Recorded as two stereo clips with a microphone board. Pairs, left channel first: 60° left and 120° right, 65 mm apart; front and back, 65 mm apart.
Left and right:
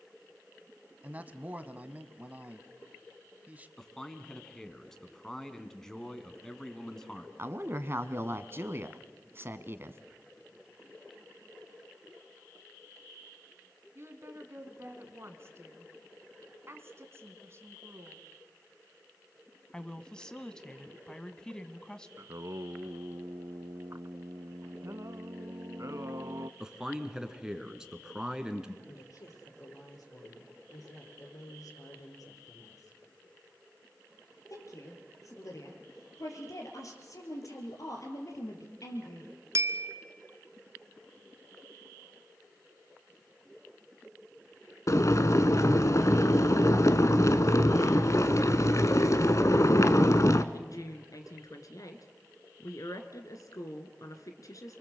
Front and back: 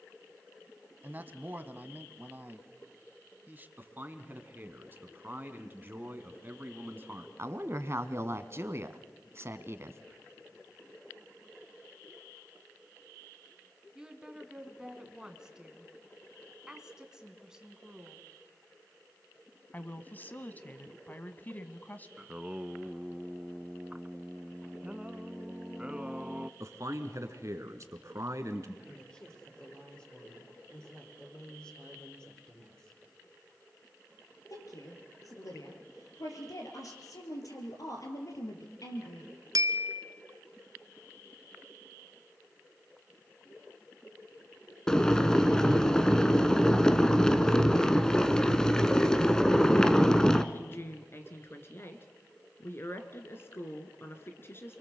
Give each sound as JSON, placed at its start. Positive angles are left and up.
{"t": 1.0, "sound": "a man speaking", "azimuth_deg": -160, "distance_m": 1.2}
{"t": 3.8, "sound": "a man speaking", "azimuth_deg": 135, "distance_m": 2.0}
{"t": 7.4, "sound": "a woman speaking", "azimuth_deg": -155, "distance_m": 1.3}
{"t": 13.9, "sound": "a woman speaking", "azimuth_deg": -105, "distance_m": 2.0}
{"t": 19.7, "sound": "a woman speaking", "azimuth_deg": -5, "distance_m": 1.1}
{"t": 22.2, "sound": "singing", "azimuth_deg": -110, "distance_m": 0.6}
{"t": 26.6, "sound": "a man speaking", "azimuth_deg": 160, "distance_m": 2.0}
{"t": 28.9, "sound": "a woman speaking", "azimuth_deg": 75, "distance_m": 5.0}
{"t": 34.5, "sound": "a woman speaking", "azimuth_deg": 25, "distance_m": 5.0}
{"t": 39.5, "sound": "a bell", "azimuth_deg": -160, "distance_m": 1.1}
{"t": 44.9, "sound": "boiling", "azimuth_deg": 80, "distance_m": 1.0}
{"t": 50.5, "sound": "a woman speaking", "azimuth_deg": 45, "distance_m": 2.5}